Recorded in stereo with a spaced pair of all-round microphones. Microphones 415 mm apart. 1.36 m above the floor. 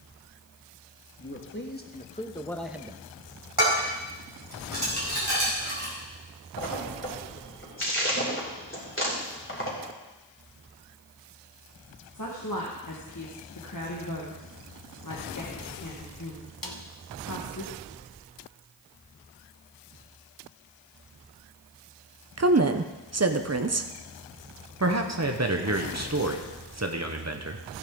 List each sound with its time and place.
1.2 s a man speaking: 30° left (ahead or behind), 1.7 m; by 3.0 s 15° right (ahead or behind), 0.8 m
3.6 s dishes clattering: 55° right (ahead or behind), 4.5 m
6.6 s a splash: 25° left (ahead or behind), 2.5 m
12.1 s a woman speaking: 45° left (ahead or behind), 1.5 m
16.6 s a snare drum: 50° left (ahead or behind), 1.2 m
22.4 s a woman speaking: 35° right (ahead or behind), 0.6 m
24.8 s a man speaking: 35° right (ahead or behind), 0.9 m